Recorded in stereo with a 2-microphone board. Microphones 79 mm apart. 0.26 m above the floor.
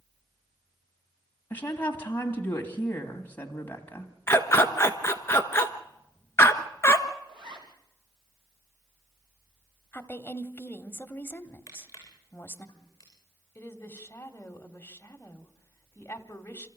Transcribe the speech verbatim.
I shan't have time to do it here, said Rebecca. Had they any feelings of resentment? Was there? It is the shadow of a shadow, the apparition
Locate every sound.
1.5 s a woman speaking: 25° left (ahead or behind), 2 m
4.3 s a dog barking: 30° left (ahead or behind), 1.2 m
7.3 s a zipper: 70° right (ahead or behind), 3 m
9.9 s a woman speaking: 25° left (ahead or behind), 1.1 m
11.7 s crushing: 35° left (ahead or behind), 8 m
13.6 s a woman speaking: 25° left (ahead or behind), 1.5 m